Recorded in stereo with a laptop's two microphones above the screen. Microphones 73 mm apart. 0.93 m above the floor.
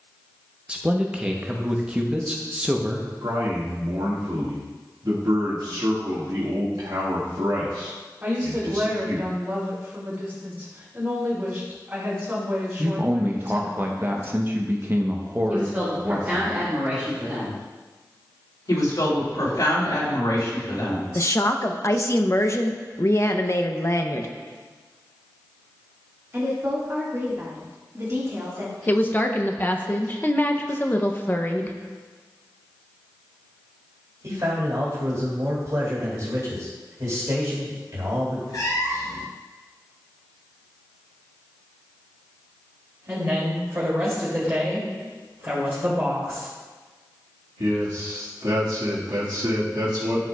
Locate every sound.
0.7 s a man speaking: 15° right (ahead or behind), 0.7 m
3.2 s a man speaking: 75° right (ahead or behind), 1.7 m
8.2 s a woman speaking: 25° right (ahead or behind), 3 m
12.8 s a man speaking: 30° right (ahead or behind), 0.8 m
15.5 s a woman speaking: 25° right (ahead or behind), 1.8 m
18.7 s a woman speaking: 65° left (ahead or behind), 3 m
21.1 s a woman speaking: 40° left (ahead or behind), 0.6 m
26.3 s a woman speaking: 40° right (ahead or behind), 1.7 m
28.9 s a woman speaking: 25° left (ahead or behind), 0.5 m
34.2 s a man speaking: 50° right (ahead or behind), 2.5 m
38.5 s a cat meowing: 55° left (ahead or behind), 1.4 m
43.1 s a woman speaking: 35° right (ahead or behind), 2 m
47.6 s a man speaking: 65° right (ahead or behind), 1.7 m